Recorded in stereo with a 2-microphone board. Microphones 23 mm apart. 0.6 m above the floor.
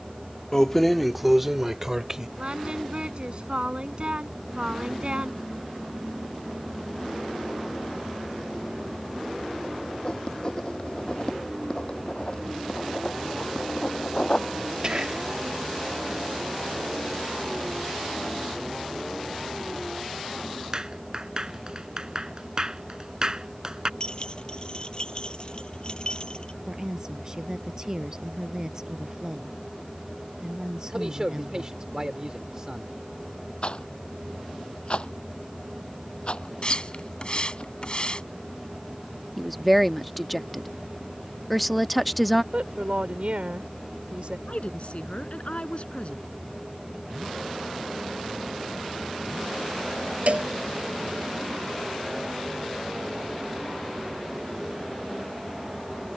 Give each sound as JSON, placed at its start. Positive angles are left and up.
{"t": 0.5, "sound": "keys jangling", "side_deg": 25}
{"t": 2.4, "sound": "singing", "side_deg": -45}
{"t": 10.0, "sound": "writing", "side_deg": 35}
{"t": 14.8, "sound": "whispering", "side_deg": -35}
{"t": 20.7, "sound": "a clap", "side_deg": -30}
{"t": 24.0, "sound": "keys jangling", "side_deg": 40}
{"t": 26.7, "sound": "a woman speaking", "side_deg": -25}
{"t": 30.9, "sound": "a man speaking", "side_deg": -30}
{"t": 33.6, "sound": "a rattle", "side_deg": 45}
{"t": 36.6, "sound": "a splash", "side_deg": 40}
{"t": 39.4, "sound": "a woman speaking", "side_deg": 0}
{"t": 42.5, "sound": "a woman speaking", "side_deg": -60}
{"t": 44.5, "sound": "a woman speaking", "side_deg": 55}
{"t": 50.3, "sound": "a cowbell", "side_deg": -65}